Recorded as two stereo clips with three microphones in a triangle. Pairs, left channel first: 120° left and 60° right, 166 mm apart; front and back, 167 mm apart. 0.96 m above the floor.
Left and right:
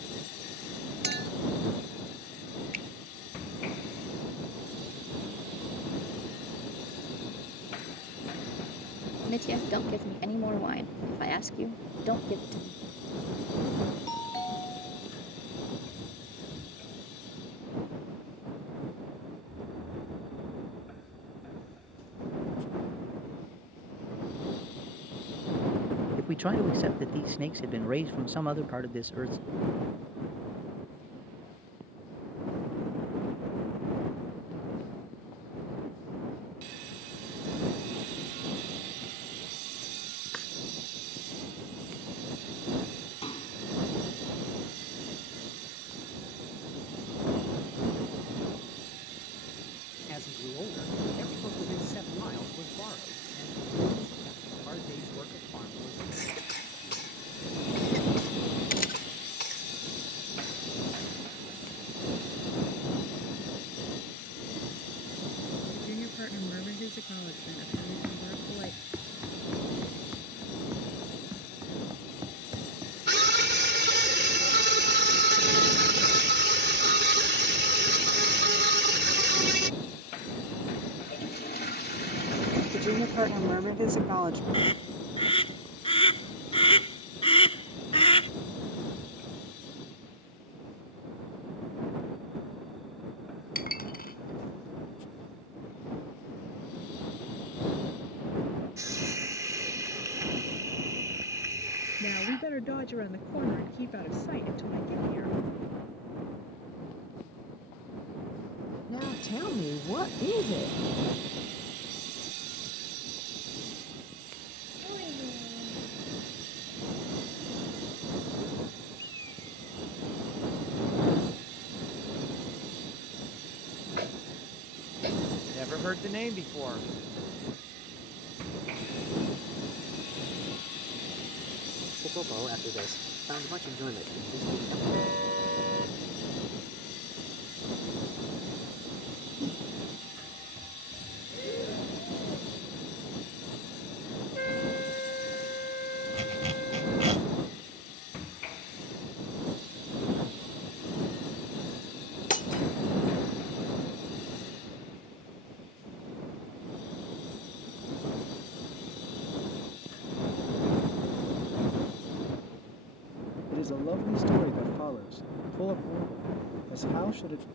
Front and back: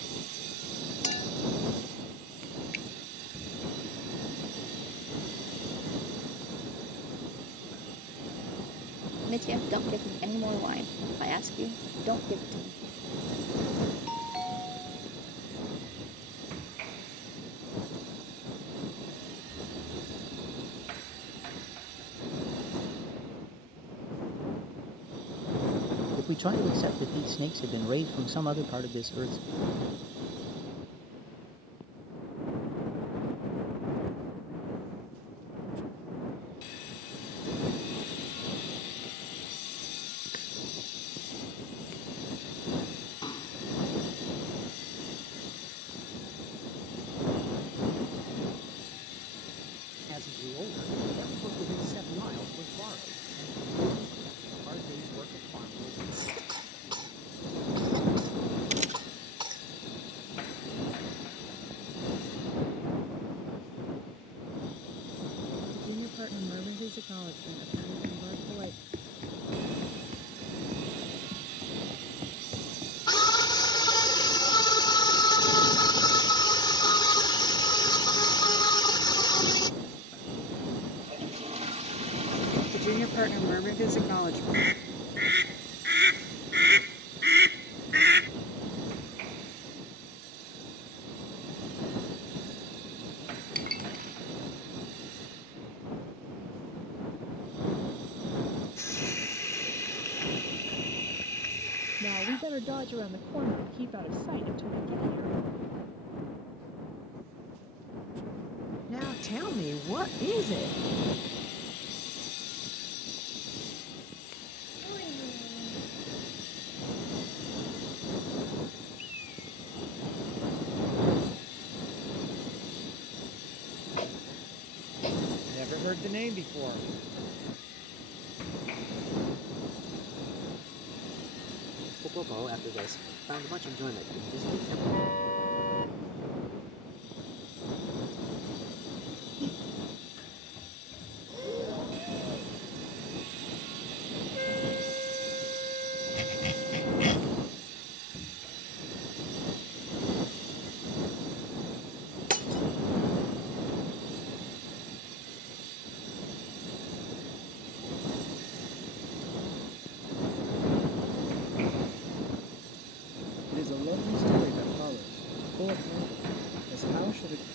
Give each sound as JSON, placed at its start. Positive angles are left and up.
{"t": 1.0, "sound": "a clink", "azimuth_deg": -50}
{"t": 2.7, "sound": "a finger snap", "azimuth_deg": -25}
{"t": 9.3, "sound": "a woman speaking", "azimuth_deg": 145}
{"t": 14.1, "sound": "a doorbell", "azimuth_deg": 110}
{"t": 19.5, "sound": "an explosion", "azimuth_deg": -120}
{"t": 26.2, "sound": "a man speaking", "azimuth_deg": -135}
{"t": 40.3, "sound": "a drawer", "azimuth_deg": 35}
{"t": 43.2, "sound": "a door slam", "azimuth_deg": 65}
{"t": 50.1, "sound": "a man speaking", "azimuth_deg": 170}
{"t": 56.1, "sound": "a cough", "azimuth_deg": 120}
{"t": 58.7, "sound": "a camera shutter", "azimuth_deg": 140}
{"t": 65.7, "sound": "a woman speaking", "azimuth_deg": 120}
{"t": 67.7, "sound": "running footsteps", "azimuth_deg": -145}
{"t": 73.1, "sound": "a scream", "azimuth_deg": -65}
{"t": 81.0, "sound": "a toilet flushing", "azimuth_deg": 135}
{"t": 82.7, "sound": "a woman speaking", "azimuth_deg": 0}
{"t": 84.5, "sound": "a scream", "azimuth_deg": 180}
{"t": 93.5, "sound": "dishes clattering", "azimuth_deg": 150}
{"t": 98.8, "sound": "a hiss", "azimuth_deg": -35}
{"t": 102.0, "sound": "a woman speaking", "azimuth_deg": 120}
{"t": 108.9, "sound": "a woman speaking", "azimuth_deg": 85}
{"t": 114.8, "sound": "a child speaking", "azimuth_deg": -25}
{"t": 119.0, "sound": "a bird", "azimuth_deg": 50}
{"t": 124.0, "sound": "tapping", "azimuth_deg": -45}
{"t": 125.5, "sound": "a man speaking", "azimuth_deg": -145}
{"t": 132.0, "sound": "a man speaking", "azimuth_deg": -120}
{"t": 134.9, "sound": "a car horn", "azimuth_deg": -35}
{"t": 139.4, "sound": "a whoosh", "azimuth_deg": -130}
{"t": 141.3, "sound": "breathing", "azimuth_deg": 110}
{"t": 144.3, "sound": "a trumpet", "azimuth_deg": 140}
{"t": 146.1, "sound": "a zipper", "azimuth_deg": -20}
{"t": 152.3, "sound": "breaking glass", "azimuth_deg": 150}
{"t": 163.5, "sound": "a man speaking", "azimuth_deg": 170}